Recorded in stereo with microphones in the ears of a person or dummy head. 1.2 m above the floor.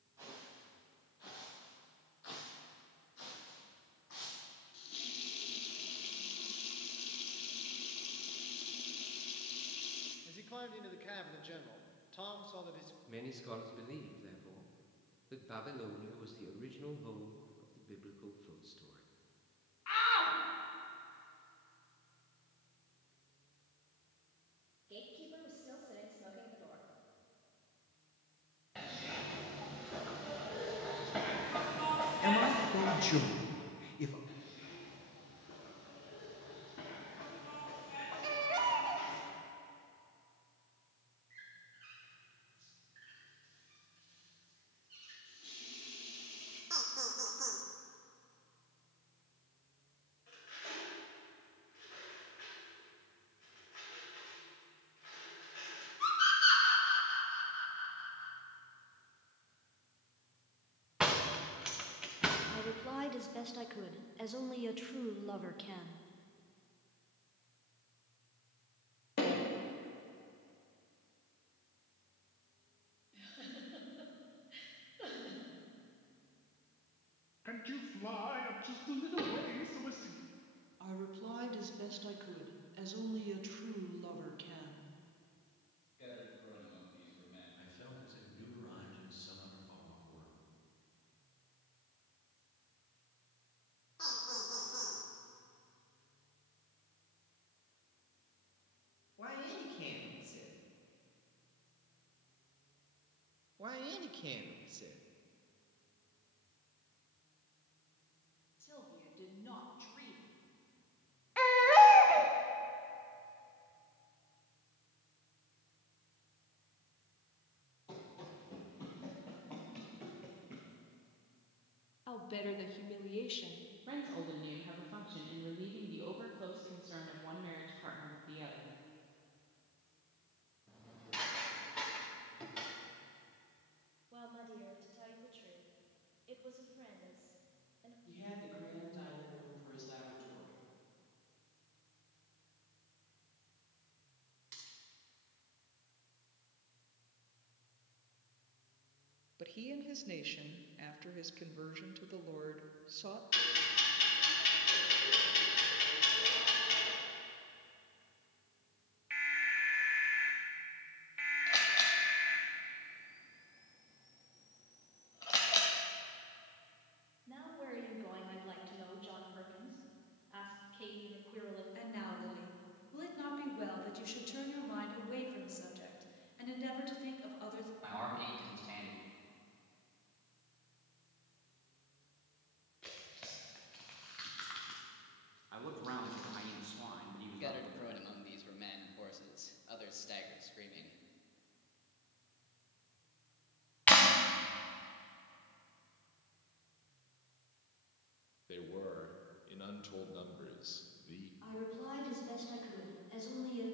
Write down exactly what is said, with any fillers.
As he climbed into the cab of the general, Tom saw that his... Many scholars believe, therefore, that Babylonia was the original home of the biblical flood story. Ow! Gatekeeper was still sitting smoking at the door. Am I from Germany? If... I replied as best I could, as only a true lover can. Can't you fly up just a little way so as to... I replied as best I could, as only a true lover can. Scattered growing monkeys were men. I felt as if new horizons summoned from a portal. Why any candle, he said. Why any candle, he said. Sylvia did not dream. How better the humiliation. Friends, old and new, have a function in relieving the over-close concern of one marriage partner with the other. Well, my dear, to tell you the truth, it was a friend as... An... He had the grand island room for his laboratory. But he and his nation, after his conversion to the Lord, sought... Now where are you going, I'd like to know, John Perkins? Asked Katie in a querulous... And now, Lily, will it not be well that you should turn your mind away from the subject, and endeavour to think of other... Th- My arm ached from standing. I looked round for the hyena swine, but he was Scattered not growing among these were men and horses. Others staggered, screaming. They were, in untold numbers, the... I replied as best I could, as only a...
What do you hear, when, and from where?
0.2 s footsteps: 15° right (ahead or behind), 1.6 m; by 4.4 s 65° left (ahead or behind), 3 m
4.7 s a running tap: 30° left (ahead or behind), 0.5 m
10.2 s a man speaking: 10° left (ahead or behind), 0.7 m
13.1 s a man speaking: centre (ahead or behind), 0.6 m
19.9 s a shout: 75° left (ahead or behind), 1.2 m
24.9 s a woman speaking: 10° right (ahead or behind), 1.3 m
28.8 s a zipper: centre (ahead or behind), 1.3 m
32.2 s a man speaking: 50° left (ahead or behind), 0.5 m
34.3 s a zipper: 50° left (ahead or behind), 1.1 m
38.2 s a baby crying: 20° right (ahead or behind), 0.6 m
41.3 s a squeak: 40° right (ahead or behind), 2.0 m
45.2 s a running tap: 35° left (ahead or behind), 2.0 m
46.7 s laughter: 15° right (ahead or behind), 0.7 m
50.3 s cutlery clinking: 45° left (ahead or behind), 3 m
56.0 s a scream: 80° left, 3 m
61.0 s a door slam: 5° right (ahead or behind), 0.7 m
62.5 s a woman speaking: centre (ahead or behind), 0.5 m
69.2 s hammering: 45° left (ahead or behind), 2 m
73.1 s a giggle: 5° right (ahead or behind), 2 m
77.5 s a man speaking: 10° left (ahead or behind), 0.6 m
79.2 s a cupboard door: 15° right (ahead or behind), 0.9 m
80.8 s a woman speaking: 55° right (ahead or behind), 0.9 m
86.0 s a man speaking: 45° left (ahead or behind), 2.5 m
87.6 s a man speaking: 65° left (ahead or behind), 2.5 m
94.0 s laughter: 20° left (ahead or behind), 1.8 m
99.2 s a man speaking: 55° left (ahead or behind), 1.6 m
103.6 s a man speaking: 20° right (ahead or behind), 0.6 m
108.6 s a woman speaking: 15° left (ahead or behind), 1.4 m
111.4 s a baby crying: 5° left (ahead or behind), 0.6 m
117.9 s running footsteps: 25° left (ahead or behind), 2 m; by 120.7 s 15° right (ahead or behind), 1.5 m
122.1 s a woman speaking: 30° left (ahead or behind), 0.6 m
123.9 s a woman speaking: 30° right (ahead or behind), 0.7 m
130.7 s dishes clattering: 5° left (ahead or behind), 1.3 m
134.1 s a woman speaking: 30° right (ahead or behind), 1.1 m
138.1 s a woman speaking: 70° left (ahead or behind), 3 m
144.5 s a dropped coin: 40° right (ahead or behind), 1.4 m
149.4 s a woman speaking: 40° right (ahead or behind), 0.5 m
153.3 s ticking: 55° left (ahead or behind), 2.5 m
159.1 s an alarm: 10° right (ahead or behind), 1.1 m
161.5 s a camera shutter: 20° left (ahead or behind), 1.0 m
167.3 s a woman speaking: 10° right (ahead or behind), 2 m
171.8 s a woman speaking: 45° left (ahead or behind), 1.6 m
177.8 s a man speaking: 10° right (ahead or behind), 3 m
182.8 s tearing paper: centre (ahead or behind), 1.1 m
185.5 s a man speaking: 60° right (ahead or behind), 1.1 m
187.4 s a man speaking: 50° left (ahead or behind), 0.7 m
193.9 s a clap: 10° left (ahead or behind), 0.7 m
198.5 s a man speaking: 40° left (ahead or behind), 0.6 m
201.4 s a woman speaking: 70° left (ahead or behind), 3 m